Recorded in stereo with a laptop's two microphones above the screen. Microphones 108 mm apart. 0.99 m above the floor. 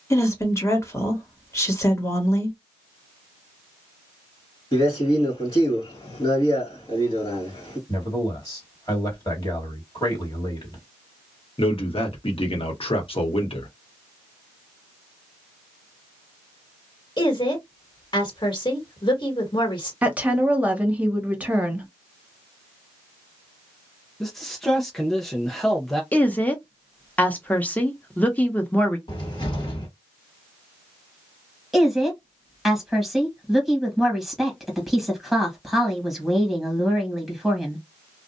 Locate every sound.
0.1 s a woman speaking: 25° left (ahead or behind), 1.3 m
4.7 s a man speaking: 45° left (ahead or behind), 1.2 m
7.9 s a man speaking: 35° left (ahead or behind), 1.7 m
11.6 s a man speaking: 60° left (ahead or behind), 1.0 m
17.2 s a woman speaking: 45° left (ahead or behind), 1.5 m
20.0 s a woman speaking: 15° right (ahead or behind), 1.0 m
24.2 s a man speaking: centre (ahead or behind), 0.8 m
26.1 s a woman speaking: 15° left (ahead or behind), 0.9 m
29.1 s a cupboard door: 50° left (ahead or behind), 1.6 m
31.7 s a woman speaking: centre (ahead or behind), 1.4 m